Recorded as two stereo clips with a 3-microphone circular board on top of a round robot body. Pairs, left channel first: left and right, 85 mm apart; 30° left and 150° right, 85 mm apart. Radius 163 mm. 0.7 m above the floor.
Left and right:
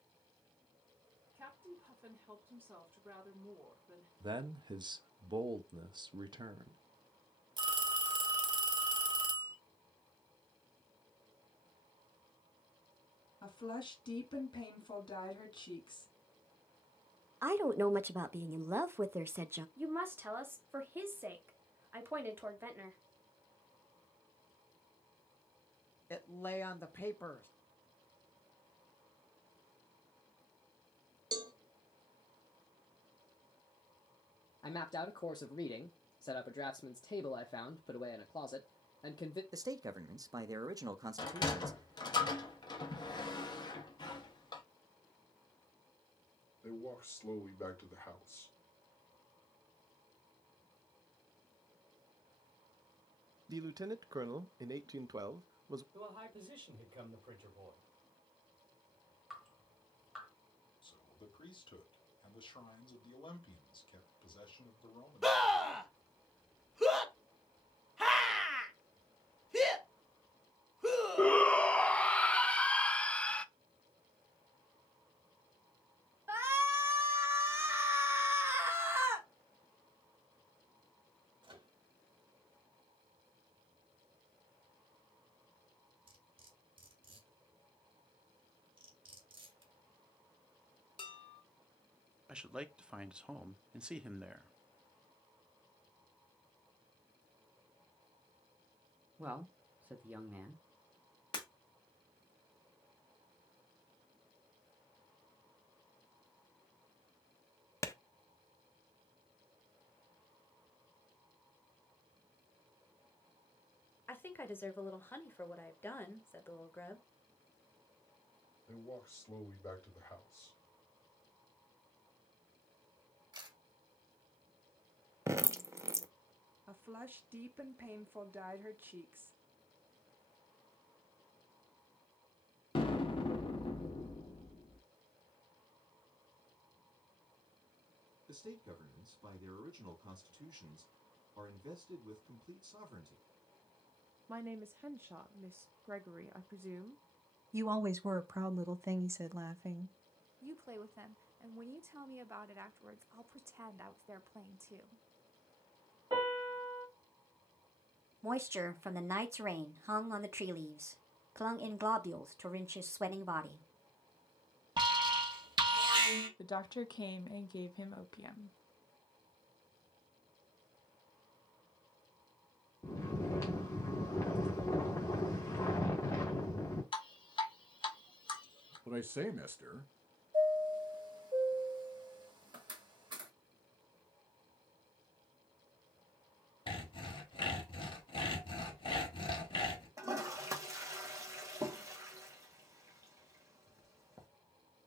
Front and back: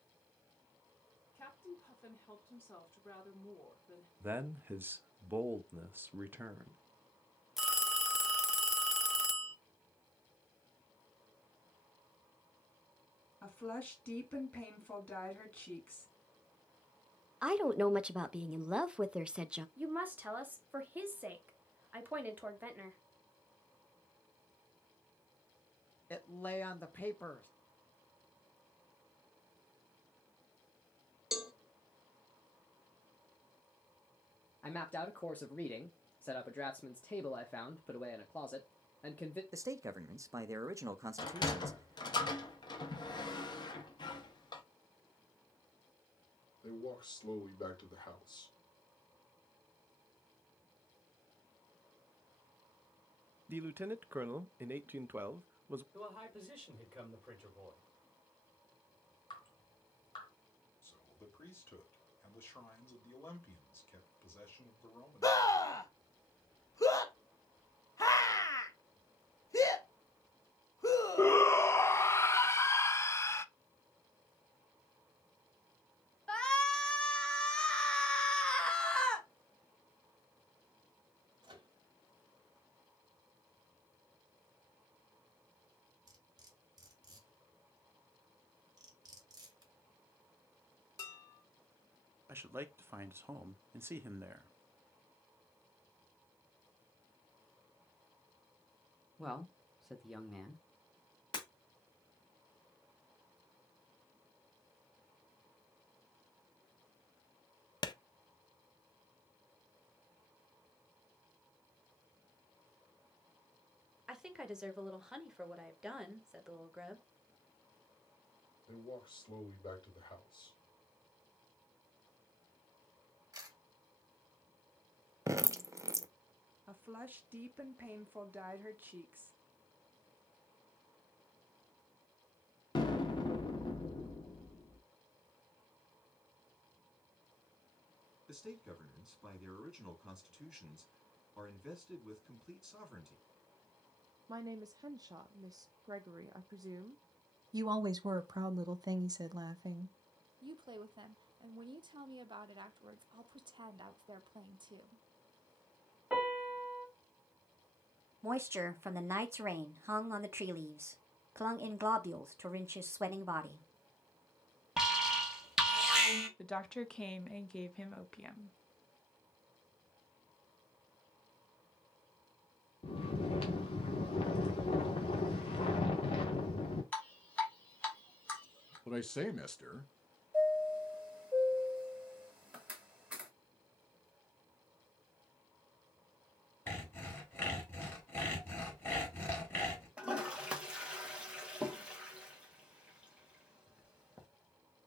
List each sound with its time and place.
1.4 s a woman speaking: 35° right, 1.4 m
4.2 s a man speaking: 85° right, 0.7 m
7.6 s a phone ringing: 65° right, 0.8 m
13.4 s a woman speaking: 100° left, 1.9 m
17.4 s a woman speaking: 85° right, 0.6 m
19.8 s a woman speaking: 110° right, 1.1 m
26.1 s a woman speaking: 70° left, 0.7 m
31.3 s a cowbell: 65° right, 0.7 m
34.6 s a man speaking: 95° left, 0.7 m
39.5 s a man speaking: 110° right, 0.7 m
41.2 s a sliding door: 60° left, 0.8 m
46.6 s a man speaking: 35° left, 1.7 m
53.5 s a man speaking: 90° right, 0.5 m
55.9 s a man speaking: 75° right, 1.9 m
59.3 s dripping: straight ahead, 1.2 m
60.8 s a man speaking: 95° left, 1.5 m
65.2 s a scream: 5° right, 1.0 m
71.2 s a shout: 25° left, 0.6 m
76.3 s a shout: 45° right, 1.3 m
81.4 s a microwave: 115° right, 1.4 m
86.1 s cutlery clinking: 105° right, 1.6 m
91.0 s dishes clattering: 80° left, 1.5 m
92.3 s a man speaking: 155° right, 0.7 m
99.2 s a man speaking: 65° right, 1.0 m
101.3 s breaking glass: 65° left, 1.2 m
107.8 s a clap: 45° left, 0.6 m
114.1 s a woman speaking: 135° left, 1.1 m
118.7 s a man speaking: 45° left, 2.0 m
123.3 s a camera shutter: 105° right, 1.8 m
125.3 s dripping: 125° right, 0.6 m
126.7 s a woman speaking: 115° right, 0.9 m
132.8 s an explosion: 65° left, 0.7 m
138.3 s a man speaking: 65° right, 2.5 m
144.3 s a woman speaking: 140° right, 0.6 m
147.5 s a woman speaking: 135° right, 0.6 m
150.4 s a woman speaking: 145° right, 0.7 m
156.1 s a piano: 70° right, 2 m
158.2 s a woman speaking: 115° right, 0.9 m
164.8 s an alarm: 65° right, 1.3 m
166.4 s a woman speaking: 110° left, 0.6 m
172.8 s snoring: 30° left, 0.6 m
176.9 s dripping: 100° left, 1.6 m
178.9 s a man speaking: 50° right, 0.6 m
180.3 s a chime: 75° right, 2 m
186.7 s sawing: 95° left, 1.5 m
190.0 s a toilet flushing: 80° right, 1.3 m